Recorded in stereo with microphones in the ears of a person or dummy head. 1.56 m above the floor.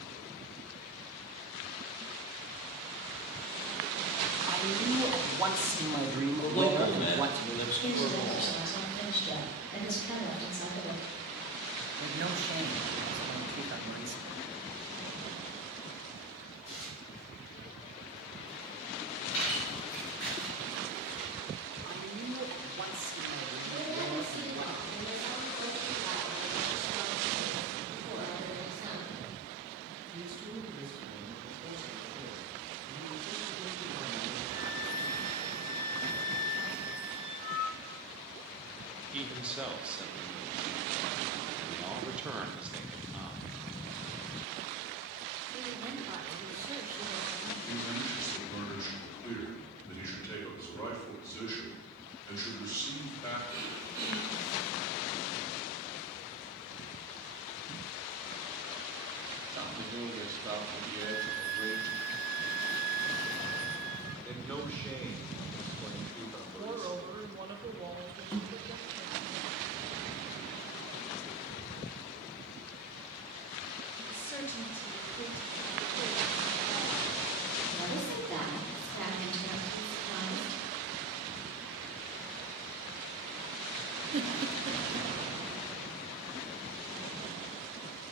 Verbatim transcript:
I knew I'd once seen my dream a little bit and what to do. Here's the other song, it's not finished yet, and it's pen left inside the book. There's no shame. That's all I keep up my reason. He himself sent them, and they all returned as they could come. His anxious emerged clear that he should take up his rightful position and should receive back Doctor Julius stopped at the edge of the ridge. In no shame, moreover, one of the walls was protected. Certainty what is it then? Back in terms of surprise.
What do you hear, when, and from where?
4.5 s a man speaking: 10° right (ahead or behind), 0.7 m
6.4 s a man speaking: 40° left (ahead or behind), 1.4 m
7.8 s a woman speaking: 50° left (ahead or behind), 3.5 m
12.0 s a man speaking: 60° right (ahead or behind), 0.8 m
16.7 s dishes clattering: 80° left, 3.5 m
21.9 s a man speaking: 55° right (ahead or behind), 0.6 m
23.7 s a woman speaking: 20° right (ahead or behind), 2.5 m
30.1 s a man speaking: 25° right (ahead or behind), 3 m
34.5 s a flute: 35° left (ahead or behind), 4 m
39.1 s a man speaking: 5° right (ahead or behind), 0.7 m
45.5 s a woman speaking: 15° right (ahead or behind), 0.9 m
47.6 s a man speaking: 20° left (ahead or behind), 4 m
53.5 s throat clearing: 20° right (ahead or behind), 2.5 m
59.5 s a man speaking: 20° right (ahead or behind), 1.3 m
61.0 s a flute: 75° right (ahead or behind), 0.6 m
64.2 s a man speaking: 10° left (ahead or behind), 1.4 m
66.6 s a woman speaking: 20° right (ahead or behind), 0.9 m
68.3 s a thud: 10° left (ahead or behind), 1.2 m
74.1 s a woman speaking: 15° left (ahead or behind), 1.1 m
77.8 s a woman speaking: 10° left (ahead or behind), 3 m
84.1 s a giggle: 35° right (ahead or behind), 0.8 m